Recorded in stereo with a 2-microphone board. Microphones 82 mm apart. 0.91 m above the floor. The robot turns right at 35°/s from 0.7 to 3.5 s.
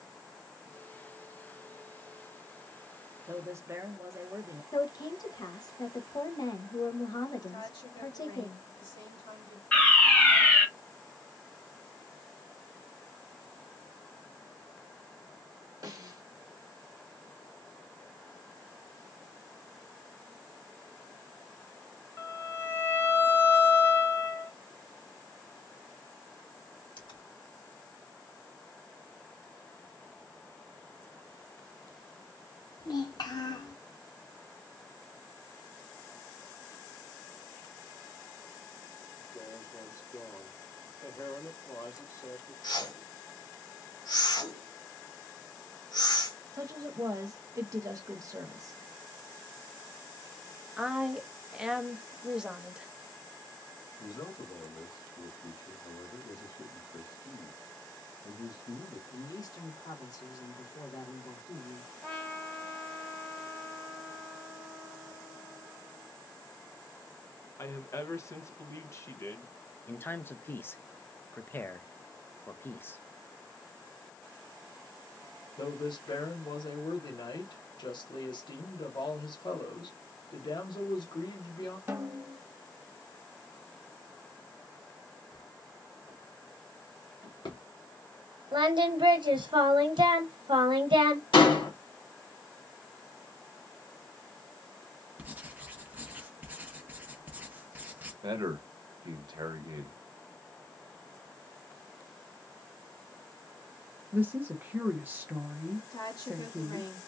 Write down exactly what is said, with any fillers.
Though this baron was a worthy man. So it came to pass that the poor men who were Mohammedans partaking at the same time. Gone. The heron applies itself with such as it was, it did us good service. I am resigned. The result of all this, poor creature, however, was a certain prestige, and his view that in the eastern provinces and before that in Bohemia, I have ever since believed she did. In times of peace, prepare for peace. Though this baron was a worthy knight, justly esteemed of all his fellows, the damsel was grieved beyond... London Bridge is falling down, falling down. Better be interrogated. This is a curious story, said he.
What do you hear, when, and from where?
3.3 s a man speaking: 35° right (ahead or behind), 0.6 m
4.7 s a woman speaking: 55° left (ahead or behind), 0.8 m
7.5 s a woman speaking: 65° left (ahead or behind), 2.0 m
9.7 s a fire alarm: 15° left (ahead or behind), 1.6 m
15.8 s a snare drum: 45° right (ahead or behind), 1.0 m
22.2 s a violin: 30° left (ahead or behind), 1.1 m
27.0 s a finger snap: 80° left, 2.0 m
32.8 s a child speaking: 55° left (ahead or behind), 1.2 m
39.2 s a man speaking: 45° left (ahead or behind), 1.6 m
42.6 s a whoosh: 55° left (ahead or behind), 1.0 m
46.5 s a woman speaking: 45° right (ahead or behind), 0.9 m
50.8 s a woman speaking: 10° right (ahead or behind), 0.7 m
54.0 s a man speaking: 55° left (ahead or behind), 1.4 m
59.1 s a man speaking: 50° left (ahead or behind), 1.5 m
62.0 s a trumpet: 20° left (ahead or behind), 1.4 m
67.6 s a woman speaking: 35° left (ahead or behind), 0.7 m
69.9 s a man speaking: 25° left (ahead or behind), 0.6 m
75.6 s a man speaking: 65° left (ahead or behind), 1.4 m
81.9 s a snare drum: 25° right (ahead or behind), 1.2 m
85.3 s a drawer: 65° left (ahead or behind), 2 m
88.5 s singing: 70° right (ahead or behind), 0.8 m
91.3 s a door slam: 85° left, 1.2 m
95.2 s writing: 20° right (ahead or behind), 0.6 m
98.2 s a man speaking: 60° right (ahead or behind), 0.8 m
104.1 s a woman speaking: 25° right (ahead or behind), 0.5 m
105.9 s a woman speaking: 60° left (ahead or behind), 1.6 m